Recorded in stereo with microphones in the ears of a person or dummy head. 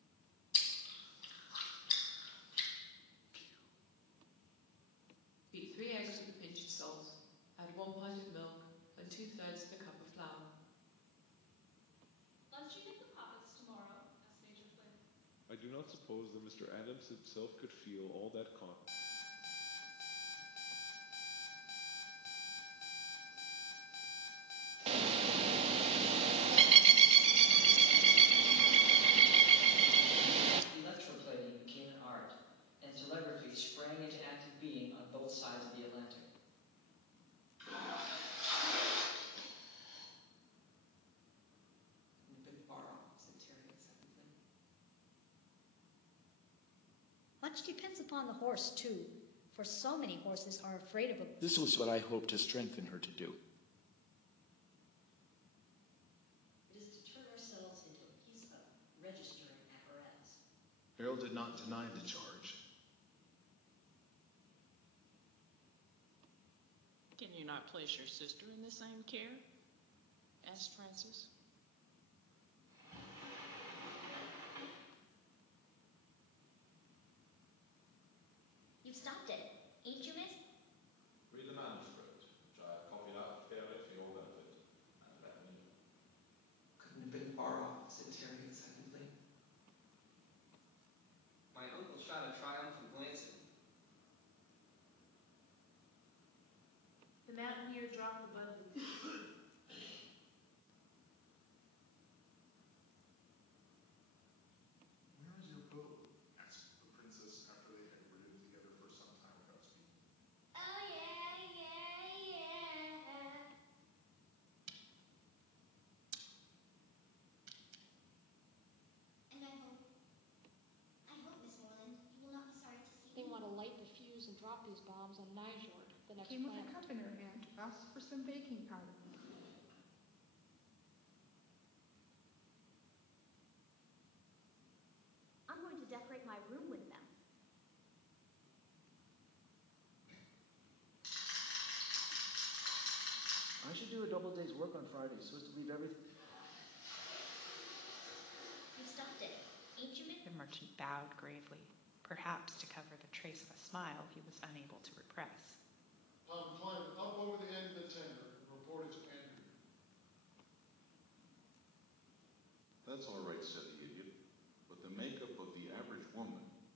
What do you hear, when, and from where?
0.5 s chewing: 45° left (ahead or behind), 2.5 m
3.3 s whispering: 80° left, 0.9 m
5.5 s a woman speaking: 85° left, 2 m
12.5 s a woman speaking: 40° left (ahead or behind), 6 m
15.5 s a man speaking: 45° left (ahead or behind), 0.6 m
18.9 s an alarm clock: 45° left (ahead or behind), 1.9 m
24.9 s a bird: 35° right (ahead or behind), 0.6 m
30.7 s a man speaking: 35° left (ahead or behind), 6 m
37.6 s a toilet flushing: centre (ahead or behind), 3.5 m
39.1 s a dropped coin: 60° left (ahead or behind), 2.5 m
42.2 s a woman speaking: 30° left (ahead or behind), 3.5 m
47.4 s a woman speaking: 50° left (ahead or behind), 0.8 m
51.4 s a man speaking: 10° left (ahead or behind), 0.5 m
56.7 s a man speaking: 65° left (ahead or behind), 4.5 m
61.0 s a man speaking: centre (ahead or behind), 1.2 m
67.2 s a woman speaking: 65° right (ahead or behind), 0.6 m
72.7 s a sliding door: 20° right (ahead or behind), 2.5 m
78.8 s a woman speaking: 75° left (ahead or behind), 1.6 m
81.3 s a man speaking: 75° left (ahead or behind), 4 m
86.8 s a woman speaking: 70° left (ahead or behind), 4 m
91.5 s a man speaking: 10° left (ahead or behind), 5 m
97.3 s a woman speaking: 55° left (ahead or behind), 2 m
98.7 s a cough: 30° left (ahead or behind), 2.5 m
105.1 s a man speaking: 40° left (ahead or behind), 3.5 m
110.5 s singing: 25° right (ahead or behind), 2.0 m
114.7 s a camera shutter: 80° right, 0.9 m
119.3 s a woman speaking: 40° left (ahead or behind), 3.5 m
123.2 s a woman speaking: 30° right (ahead or behind), 1.0 m
126.2 s a woman speaking: centre (ahead or behind), 1.8 m
129.0 s a drawer: 65° left (ahead or behind), 4 m
135.5 s a woman speaking: 5° right (ahead or behind), 1.1 m
140.0 s ticking: 60° left (ahead or behind), 3.5 m
143.6 s a man speaking: 25° right (ahead or behind), 0.8 m
146.0 s a toilet flushing: 15° left (ahead or behind), 5.5 m
148.8 s a woman speaking: 50° left (ahead or behind), 2.5 m
150.2 s a woman speaking: centre (ahead or behind), 0.6 m
156.3 s a man speaking: 40° left (ahead or behind), 6 m
162.9 s a man speaking: 20° right (ahead or behind), 1.1 m